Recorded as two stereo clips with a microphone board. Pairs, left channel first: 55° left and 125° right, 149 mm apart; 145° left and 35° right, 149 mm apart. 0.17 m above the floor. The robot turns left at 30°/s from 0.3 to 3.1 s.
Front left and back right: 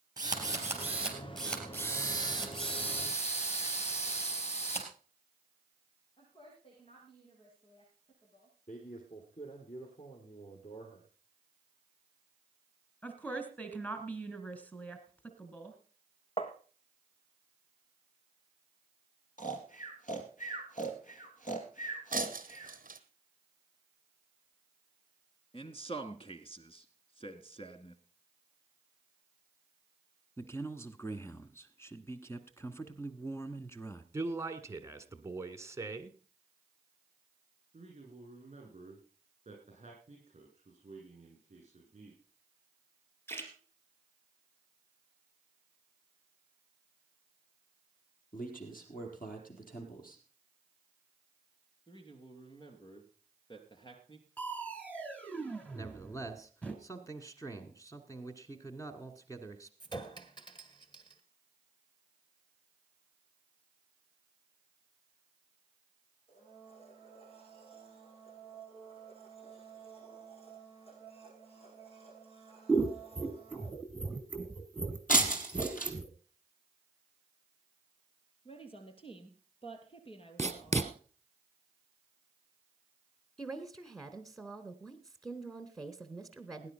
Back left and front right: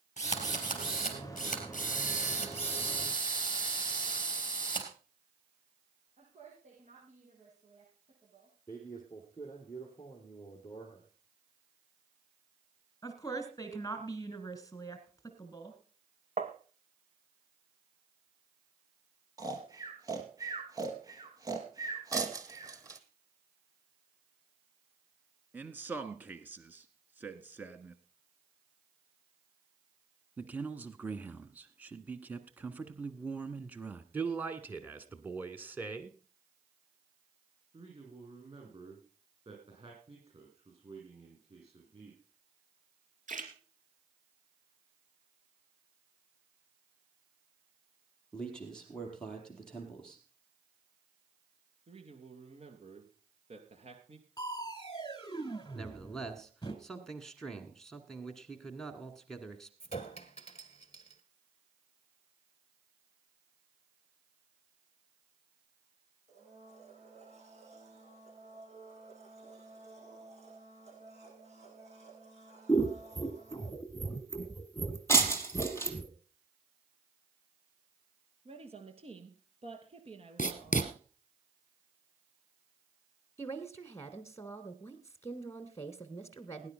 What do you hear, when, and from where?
0.2 s a drill: 175° left, 3.5 m; by 4.9 s 90° left, 3.5 m
6.2 s a woman speaking: 5° left, 7.5 m
8.7 s a man speaking: 75° left, 3 m
13.0 s a woman speaking: 120° left, 1.7 m
16.4 s tapping: 5° left, 1.3 m
19.4 s snoring: 30° left, 2 m
22.1 s breaking glass: 100° right, 1.1 m
25.5 s a man speaking: 35° left, 1.3 m
30.4 s a man speaking: 25° left, 1.0 m
34.1 s a man speaking: 90° right, 1.1 m
37.7 s a man speaking: 80° right, 7 m
43.3 s a splash: 15° right, 2.5 m
48.3 s a man speaking: 60° left, 4 m
51.9 s a man speaking: 5° left, 2.5 m
54.4 s crushing: 130° left, 1.4 m
55.8 s a man speaking: 65° left, 1.4 m
59.8 s a clink: 110° left, 1.3 m
66.3 s a blender: 10° left, 6.5 m
72.7 s scissors: 135° left, 1.7 m
75.1 s breaking glass: 75° left, 1.7 m
78.5 s a woman speaking: 10° left, 2.5 m
80.4 s writing: 125° left, 1.3 m
83.4 s a woman speaking: 140° left, 1.0 m